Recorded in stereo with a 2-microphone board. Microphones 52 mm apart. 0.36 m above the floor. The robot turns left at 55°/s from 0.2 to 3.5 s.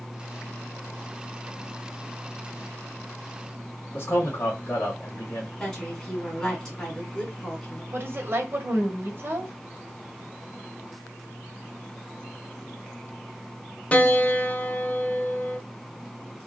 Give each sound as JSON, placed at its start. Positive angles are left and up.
{"t": 3.9, "sound": "a man speaking", "side_deg": 45, "distance_m": 1.6}
{"t": 5.6, "sound": "a woman speaking", "side_deg": 15, "distance_m": 1.9}
{"t": 7.9, "sound": "a woman speaking", "side_deg": -50, "distance_m": 1.3}
{"t": 13.9, "sound": "a piano", "side_deg": 25, "distance_m": 0.5}